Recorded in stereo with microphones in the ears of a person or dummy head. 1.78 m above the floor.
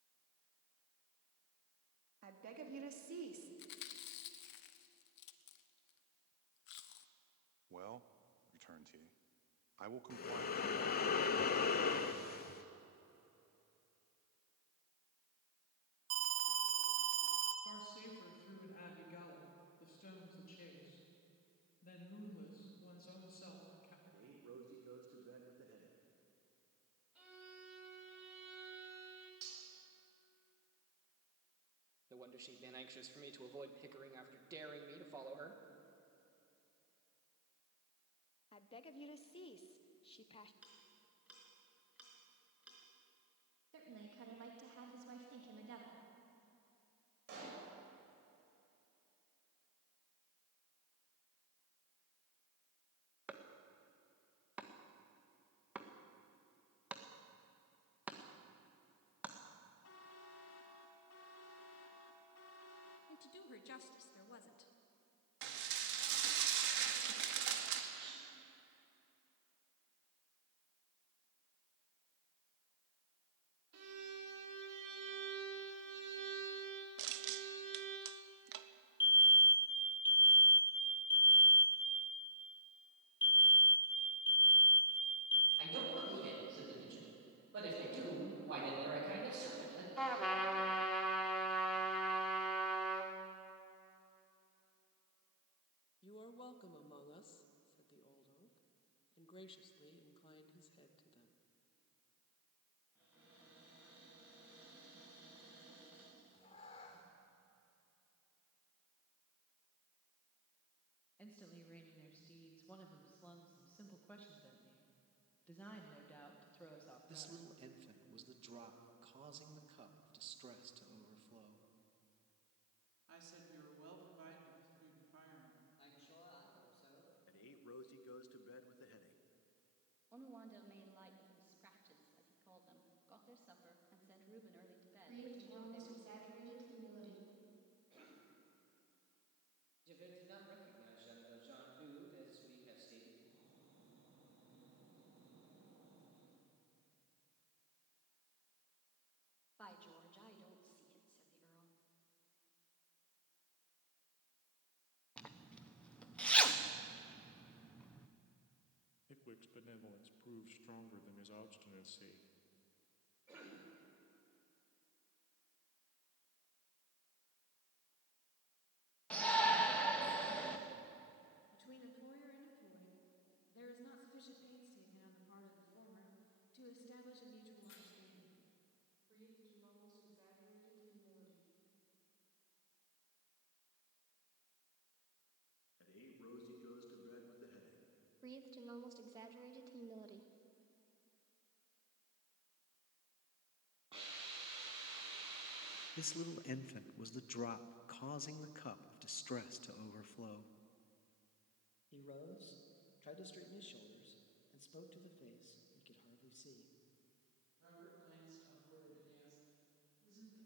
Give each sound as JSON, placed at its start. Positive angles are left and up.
{"t": 2.2, "sound": "a woman speaking", "side_deg": -50, "distance_m": 2.5}
{"t": 3.6, "sound": "chewing", "side_deg": 65, "distance_m": 1.0}
{"t": 7.7, "sound": "a man speaking", "side_deg": -55, "distance_m": 0.7}
{"t": 10.1, "sound": "breathing", "side_deg": 55, "distance_m": 0.9}
{"t": 16.1, "sound": "an alarm", "side_deg": -80, "distance_m": 1.9}
{"t": 17.6, "sound": "a woman speaking", "side_deg": 50, "distance_m": 4.0}
{"t": 24.1, "sound": "a man speaking", "side_deg": -65, "distance_m": 2.0}
{"t": 27.1, "sound": "a violin", "side_deg": -10, "distance_m": 4.5}
{"t": 29.4, "sound": "cutlery clinking", "side_deg": -70, "distance_m": 6.5}
{"t": 32.1, "sound": "a man speaking", "side_deg": -20, "distance_m": 2.0}
{"t": 38.5, "sound": "a woman speaking", "side_deg": 30, "distance_m": 1.1}
{"t": 40.6, "sound": "ticking", "side_deg": -5, "distance_m": 4.5}
{"t": 43.7, "sound": "a woman speaking", "side_deg": -80, "distance_m": 3.0}
{"t": 47.3, "sound": "a pop", "side_deg": -60, "distance_m": 8.5}
{"t": 53.3, "sound": "chopping", "side_deg": -10, "distance_m": 1.6}
{"t": 59.8, "sound": "a buzzer", "side_deg": 75, "distance_m": 3.5}
{"t": 63.1, "sound": "a woman speaking", "side_deg": 60, "distance_m": 1.1}
{"t": 65.4, "sound": "dishes clattering", "side_deg": -65, "distance_m": 2.0}
{"t": 67.9, "sound": "a gasp", "side_deg": -25, "distance_m": 7.0}
{"t": 73.7, "sound": "a violin", "side_deg": -65, "distance_m": 4.0}
{"t": 77.0, "sound": "crushing", "side_deg": -70, "distance_m": 1.1}
{"t": 79.0, "sound": "a fire alarm", "side_deg": 25, "distance_m": 2.5}
{"t": 85.6, "sound": "a man speaking", "side_deg": -65, "distance_m": 10.0}
{"t": 90.0, "sound": "a trumpet", "side_deg": -5, "distance_m": 2.5}
{"t": 96.0, "sound": "a woman speaking", "side_deg": 25, "distance_m": 1.6}
{"t": 103.0, "sound": "a cupboard door", "side_deg": -10, "distance_m": 10.0}
{"t": 106.2, "sound": "a cat meowing", "side_deg": 30, "distance_m": 2.5}
{"t": 111.2, "sound": "a woman speaking", "side_deg": 5, "distance_m": 1.3}
{"t": 117.1, "sound": "a man speaking", "side_deg": -35, "distance_m": 2.5}
{"t": 123.1, "sound": "a woman speaking", "side_deg": -80, "distance_m": 4.5}
{"t": 125.8, "sound": "a man speaking", "side_deg": 30, "distance_m": 4.0}
{"t": 127.3, "sound": "a man speaking", "side_deg": 70, "distance_m": 1.4}
{"t": 130.1, "sound": "a woman speaking", "side_deg": -15, "distance_m": 3.0}
{"t": 135.1, "sound": "a woman speaking", "side_deg": -70, "distance_m": 9.5}
{"t": 137.9, "sound": "a cough", "side_deg": -30, "distance_m": 7.0}
{"t": 139.9, "sound": "a man speaking", "side_deg": -45, "distance_m": 3.5}
{"t": 143.2, "sound": "breathing", "side_deg": -45, "distance_m": 6.0}
{"t": 149.6, "sound": "a woman speaking", "side_deg": 5, "distance_m": 2.5}
{"t": 155.2, "sound": "a zipper", "side_deg": 5, "distance_m": 1.1}
{"t": 159.1, "sound": "a man speaking", "side_deg": 35, "distance_m": 1.1}
{"t": 163.3, "sound": "a cough", "side_deg": -20, "distance_m": 7.0}
{"t": 169.1, "sound": "a shout", "side_deg": 10, "distance_m": 2.5}
{"t": 171.5, "sound": "a woman speaking", "side_deg": 60, "distance_m": 3.0}
{"t": 177.6, "sound": "keys jangling", "side_deg": 75, "distance_m": 4.0}
{"t": 179.1, "sound": "a woman speaking", "side_deg": -25, "distance_m": 7.5}
{"t": 185.8, "sound": "a man speaking", "side_deg": 80, "distance_m": 3.0}
{"t": 188.2, "sound": "a woman speaking", "side_deg": -25, "distance_m": 1.9}
{"t": 193.9, "sound": "a hiss", "side_deg": -30, "distance_m": 7.0}
{"t": 196.0, "sound": "a man speaking", "side_deg": 45, "distance_m": 0.7}
{"t": 201.9, "sound": "a man speaking", "side_deg": 40, "distance_m": 1.5}
{"t": 207.6, "sound": "a woman speaking", "side_deg": -75, "distance_m": 9.5}